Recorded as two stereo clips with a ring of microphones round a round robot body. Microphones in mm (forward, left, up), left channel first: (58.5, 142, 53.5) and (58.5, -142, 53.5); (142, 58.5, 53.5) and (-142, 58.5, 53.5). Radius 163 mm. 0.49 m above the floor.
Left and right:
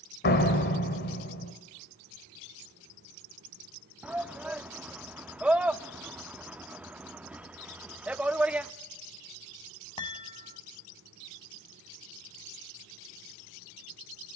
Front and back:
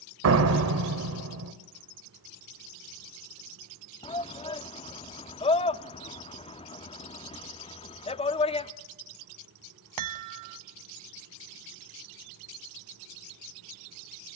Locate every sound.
0.2 s a door slam: 150° left, 1.5 m
4.0 s a shout: 15° right, 0.6 m
10.0 s a chime: 165° left, 0.7 m